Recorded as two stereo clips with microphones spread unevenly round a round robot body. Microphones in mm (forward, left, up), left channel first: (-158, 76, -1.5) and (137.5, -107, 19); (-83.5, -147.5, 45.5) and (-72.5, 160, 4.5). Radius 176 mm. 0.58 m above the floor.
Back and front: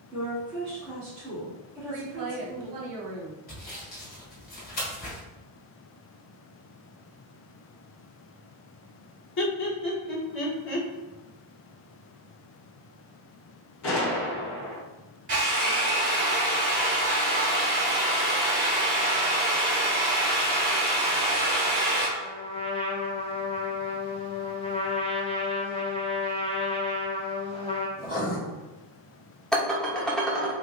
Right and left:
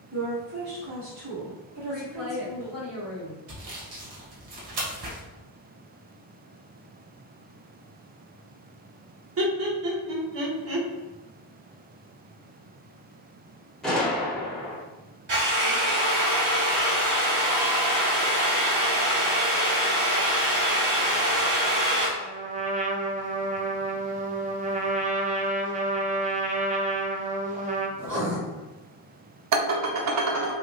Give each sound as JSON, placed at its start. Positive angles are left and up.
{"t": 0.1, "sound": "a woman speaking", "azimuth_deg": 60, "distance_m": 1.4}
{"t": 1.9, "sound": "a woman speaking", "azimuth_deg": 0, "distance_m": 1.2}
{"t": 3.5, "sound": "sawing", "azimuth_deg": 80, "distance_m": 1.6}
{"t": 9.4, "sound": "laughter", "azimuth_deg": 105, "distance_m": 1.3}
{"t": 13.8, "sound": "a gunshot", "azimuth_deg": 175, "distance_m": 1.3}
{"t": 15.3, "sound": "a drill", "azimuth_deg": 30, "distance_m": 2.0}
{"t": 22.2, "sound": "a trumpet", "azimuth_deg": 95, "distance_m": 0.7}
{"t": 28.0, "sound": "writing", "azimuth_deg": 95, "distance_m": 1.6}
{"t": 29.5, "sound": "dishes clattering", "azimuth_deg": 60, "distance_m": 0.7}